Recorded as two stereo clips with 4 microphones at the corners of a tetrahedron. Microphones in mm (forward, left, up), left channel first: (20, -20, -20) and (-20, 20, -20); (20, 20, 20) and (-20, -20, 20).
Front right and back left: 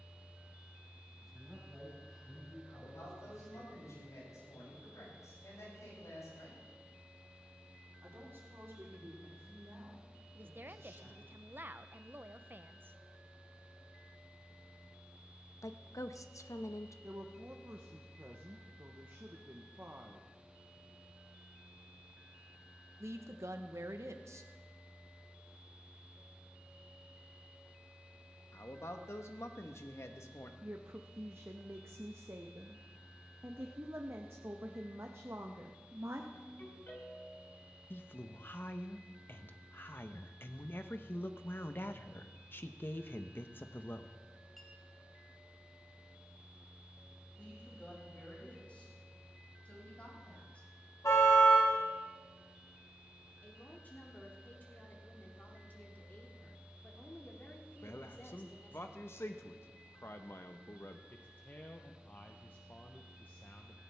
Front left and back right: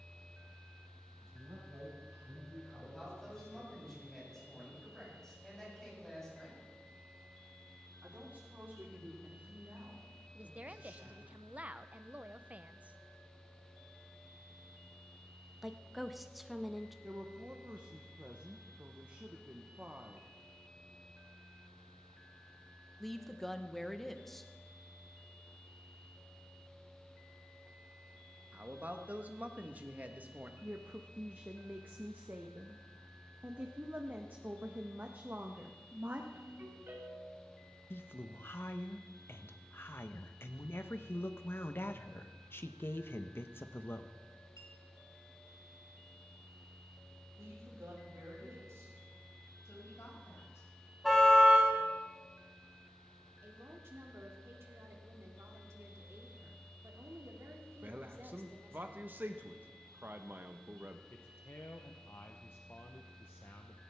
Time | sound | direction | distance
1.2 | a man speaking | 135° right | 5.5 m
2.6 | a man speaking | 35° right | 8 m
8.0 | a woman speaking | 175° left | 3.5 m
10.3 | a woman speaking | 170° left | 0.6 m
15.6 | a woman speaking | 45° right | 0.9 m
17.0 | a woman speaking | 170° left | 1.1 m
23.0 | a woman speaking | 130° left | 1.1 m
28.5 | a man speaking | 75° right | 1.2 m
30.6 | a woman speaking | 170° left | 0.9 m
36.4 | a ringtone | 95° right | 4.5 m
37.9 | a woman speaking | straight ahead | 0.8 m
44.6 | a clink | 40° left | 3 m
47.4 | a woman speaking | 110° right | 6.5 m
49.6 | a woman speaking | 20° left | 6 m
51.0 | a car horn | 45° right | 4 m
53.4 | a woman speaking | 100° right | 2.5 m
57.8 | a man speaking | 80° right | 1.1 m
61.1 | a man speaking | 5° left | 0.7 m